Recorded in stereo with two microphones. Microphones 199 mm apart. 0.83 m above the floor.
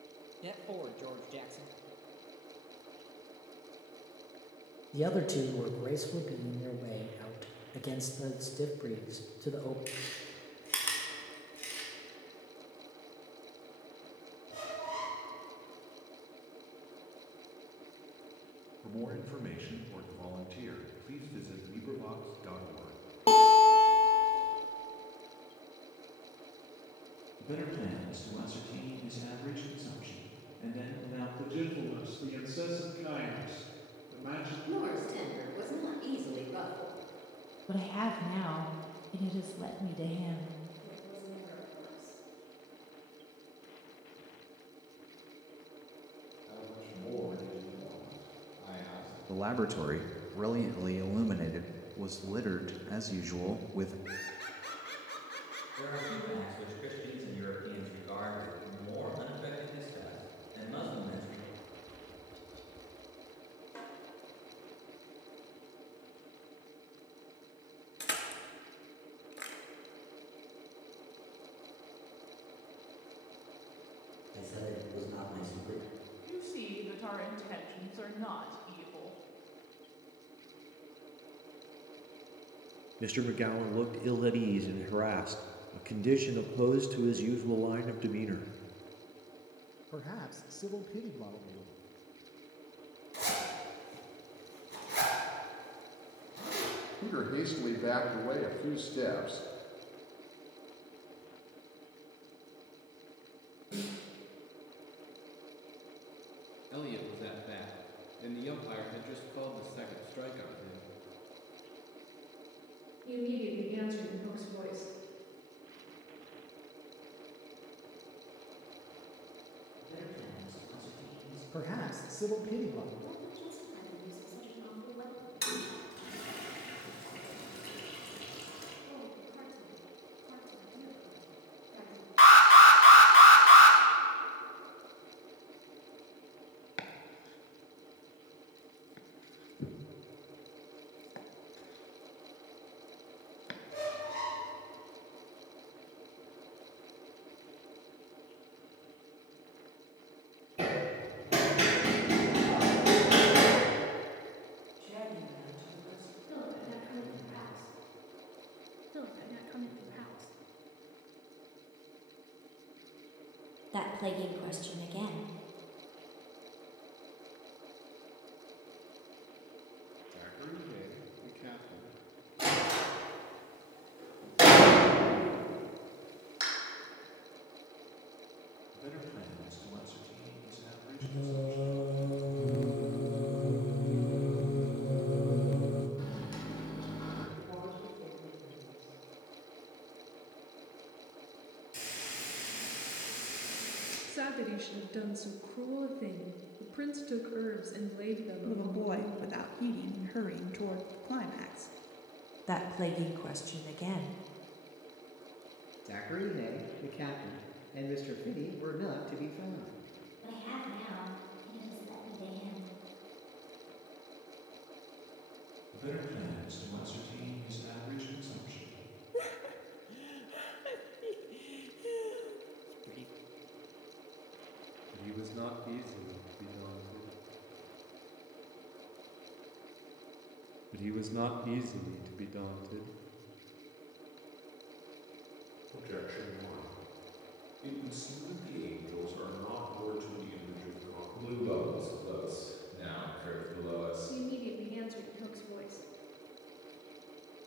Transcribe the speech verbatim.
Net forward, George Jackson. The other two were gracefully beating their way out against the stiff breeze to the open. For more information or to volunteer, please visit LibriVox dot org. The better plan is to ascertain his average consumption, and then without the gentleness, the incessant kindness, the magic. Nora's temper was not easily ruffled. But I have now, and it has led me to him. It was never a curse. How much more did you want? I asked. The laboratory, brilliantly illuminated, was littered, as usual, with. There are two things which Christians and Europeans regard with more unaffected disgust than Muslim men. I said it was not my secret. You see that our intentions are not evil. Mister McGowan looked ill at ease and harassed, a condition opposed to his usual line of demeanor. Perhaps civil pity bottled you. Peter hastily backed away a few steps. Elliot was at bat, and the umpire had just called the second strike on him. He immediately answered in Hook's voice. Perhaps civil pity bottle. That plaguing question again. Zachary Day, the captain. The better plan is to ascertain his average consumption. Sad that he should have done so cruel a thing. The prince took herbs and laid them. Little boy, without heeding and hurrying toward the climax. That plaguing question again. Zachary Day, the captain, and Mister Finney were not to be found. But I have now, and it has led me to him. The better plan is to ascertain his average consumption. He was not easily to be daunted. But he was not easily to be daunted. Objection one. It would seem that the angels are not more to the image of God. Blue bubbles close. Now, curves below us. He immediately answered in Hook's voice.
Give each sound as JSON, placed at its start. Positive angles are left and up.
{"t": 0.4, "sound": "a man speaking", "side_deg": -30, "distance_m": 0.5}
{"t": 4.9, "sound": "a man speaking", "side_deg": 15, "distance_m": 0.8}
{"t": 9.9, "sound": "chewing", "side_deg": 10, "distance_m": 1.5}
{"t": 14.5, "sound": "a squeak", "side_deg": 40, "distance_m": 3.5}
{"t": 18.8, "sound": "a man speaking", "side_deg": -10, "distance_m": 1.3}
{"t": 23.3, "sound": "a guitar", "side_deg": 30, "distance_m": 0.8}
{"t": 27.4, "sound": "a man speaking", "side_deg": 45, "distance_m": 1.2}
{"t": 31.4, "sound": "a man speaking", "side_deg": -40, "distance_m": 1.4}
{"t": 34.7, "sound": "a woman speaking", "side_deg": -45, "distance_m": 2.5}
{"t": 37.7, "sound": "a woman speaking", "side_deg": 20, "distance_m": 0.7}
{"t": 40.8, "sound": "a woman speaking", "side_deg": 60, "distance_m": 3.5}
{"t": 46.5, "sound": "a man speaking", "side_deg": 20, "distance_m": 4.0}
{"t": 49.3, "sound": "a man speaking", "side_deg": -15, "distance_m": 0.6}
{"t": 54.0, "sound": "laughter", "side_deg": 55, "distance_m": 1.1}
{"t": 55.8, "sound": "a man speaking", "side_deg": 85, "distance_m": 3.5}
{"t": 61.6, "sound": "tapping", "side_deg": 10, "distance_m": 1.0}
{"t": 63.8, "sound": "a snare drum", "side_deg": 10, "distance_m": 1.8}
{"t": 68.0, "sound": "crushing", "side_deg": 65, "distance_m": 0.9}
{"t": 74.3, "sound": "a man speaking", "side_deg": -80, "distance_m": 2.5}
{"t": 76.3, "sound": "a woman speaking", "side_deg": 15, "distance_m": 1.2}
{"t": 83.0, "sound": "a man speaking", "side_deg": -45, "distance_m": 0.5}
{"t": 89.9, "sound": "a man speaking", "side_deg": 20, "distance_m": 0.6}
{"t": 93.1, "sound": "a zipper", "side_deg": -70, "distance_m": 2.0}
{"t": 97.0, "sound": "a man speaking", "side_deg": 25, "distance_m": 1.1}
{"t": 103.7, "sound": "a snare drum", "side_deg": -65, "distance_m": 3.5}
{"t": 106.7, "sound": "a man speaking", "side_deg": 60, "distance_m": 1.0}
{"t": 113.0, "sound": "a woman speaking", "side_deg": -60, "distance_m": 3.0}
{"t": 119.8, "sound": "a man speaking", "side_deg": 75, "distance_m": 2.0}
{"t": 121.5, "sound": "a man speaking", "side_deg": 15, "distance_m": 1.0}
{"t": 123.0, "sound": "a woman speaking", "side_deg": 75, "distance_m": 3.0}
{"t": 125.4, "sound": "a toilet flushing", "side_deg": 55, "distance_m": 1.6}
{"t": 128.9, "sound": "a woman speaking", "side_deg": -55, "distance_m": 1.7}
{"t": 132.2, "sound": "an alarm", "side_deg": 85, "distance_m": 1.1}
{"t": 136.8, "sound": "chopping", "side_deg": 75, "distance_m": 0.6}
{"t": 143.7, "sound": "a squeak", "side_deg": 70, "distance_m": 2.5}
{"t": 150.6, "sound": "hammering", "side_deg": -35, "distance_m": 1.8}
{"t": 154.8, "sound": "a woman speaking", "side_deg": -40, "distance_m": 2.0}
{"t": 156.3, "sound": "a woman speaking", "side_deg": 65, "distance_m": 3.0}
{"t": 158.9, "sound": "a woman speaking", "side_deg": -65, "distance_m": 1.0}
{"t": 163.7, "sound": "a woman speaking", "side_deg": -25, "distance_m": 1.0}
{"t": 170.1, "sound": "a man speaking", "side_deg": -45, "distance_m": 1.2}
{"t": 172.4, "sound": "a door slam", "side_deg": -30, "distance_m": 4.0}
{"t": 178.7, "sound": "a man speaking", "side_deg": 15, "distance_m": 2.0}
{"t": 181.0, "sound": "singing", "side_deg": 55, "distance_m": 0.7}
{"t": 186.0, "sound": "a microwave", "side_deg": 20, "distance_m": 1.0}
{"t": 187.4, "sound": "a woman speaking", "side_deg": -35, "distance_m": 2.0}
{"t": 191.7, "sound": "frying", "side_deg": 45, "distance_m": 2.0}
{"t": 194.1, "sound": "a woman speaking", "side_deg": -55, "distance_m": 0.9}
{"t": 198.4, "sound": "a woman speaking", "side_deg": 55, "distance_m": 0.6}
{"t": 202.5, "sound": "a woman speaking", "side_deg": 15, "distance_m": 0.6}
{"t": 205.8, "sound": "a man speaking", "side_deg": 50, "distance_m": 0.9}
{"t": 210.2, "sound": "a woman speaking", "side_deg": 45, "distance_m": 4.0}
{"t": 215.7, "sound": "a man speaking", "side_deg": -75, "distance_m": 4.0}
{"t": 219.1, "sound": "laughter", "side_deg": 35, "distance_m": 0.5}
{"t": 224.9, "sound": "a man speaking", "side_deg": -55, "distance_m": 0.9}
{"t": 230.7, "sound": "a man speaking", "side_deg": -45, "distance_m": 0.7}
{"t": 235.7, "sound": "a man speaking", "side_deg": -60, "distance_m": 2.5}
{"t": 241.1, "sound": "a man speaking", "side_deg": -65, "distance_m": 4.5}
{"t": 244.1, "sound": "a woman speaking", "side_deg": 50, "distance_m": 1.4}